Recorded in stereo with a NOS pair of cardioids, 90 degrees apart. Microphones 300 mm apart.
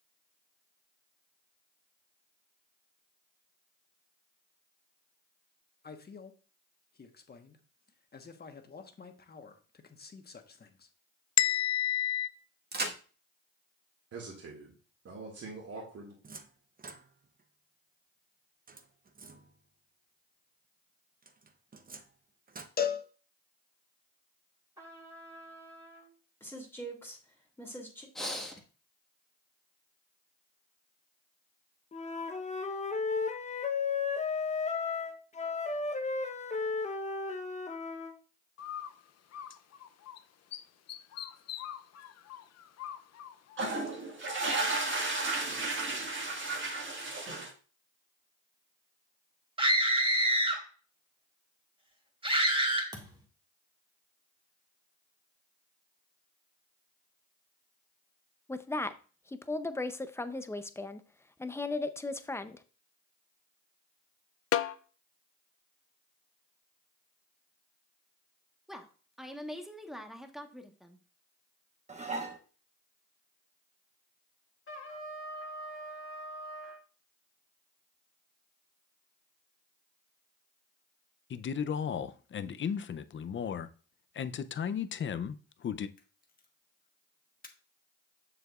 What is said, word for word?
I feel, he explained, as if I had lost my power to conceive such things. Hesitated, balancing awkwardly. Missus Jukes, Missus Jukes. With that, he pulled the bracelet from his waistband and handed it to his friend. Well, I am amazingly glad I have got rid of them. He did it all, and infinitely more, and to Tiny Tim, who did...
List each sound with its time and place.
5.8 s a man speaking: 30° left, 1.2 m
11.4 s a bell: 60° left, 0.6 m
12.7 s a crack: 30° right, 1.6 m
14.1 s a man speaking: 50° right, 2 m
16.2 s a cupboard door: 30° right, 0.8 m
22.8 s a cowbell: 30° left, 1.0 m
24.8 s a trumpet: 10° right, 2.5 m
26.4 s a woman speaking: 5° left, 2.5 m
28.1 s breathing: straight ahead, 1.6 m
31.9 s a flute: 20° left, 0.9 m
38.6 s a bird: 55° left, 0.6 m
43.6 s a toilet flushing: 40° right, 1.8 m
49.6 s a scream: 15° right, 3 m
52.9 s a thud: 15° right, 1.7 m
58.5 s a woman speaking: 10° left, 0.6 m
64.5 s a snare drum: 50° left, 0.5 m
68.7 s a woman speaking: straight ahead, 1.2 m
71.9 s dishes clattering: 20° right, 1.2 m
74.7 s a trumpet: 40° left, 1.9 m
81.3 s a man speaking: 40° left, 0.6 m
86.0 s a camera shutter: 30° left, 1.3 m